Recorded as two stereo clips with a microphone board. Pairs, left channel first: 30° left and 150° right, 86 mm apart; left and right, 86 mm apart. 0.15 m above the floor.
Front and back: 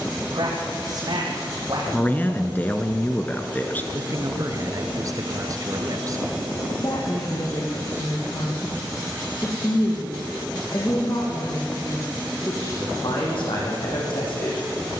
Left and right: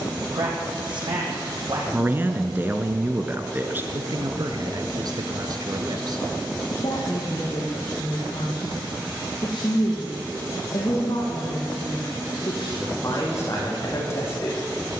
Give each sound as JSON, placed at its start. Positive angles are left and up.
{"t": 0.3, "sound": "a man speaking", "azimuth_deg": -110, "distance_m": 7.5}
{"t": 1.9, "sound": "a man speaking", "azimuth_deg": -35, "distance_m": 1.9}
{"t": 3.9, "sound": "a man speaking", "azimuth_deg": -110, "distance_m": 2.5}
{"t": 6.7, "sound": "a woman speaking", "azimuth_deg": 65, "distance_m": 6.5}
{"t": 12.8, "sound": "a man speaking", "azimuth_deg": 35, "distance_m": 9.0}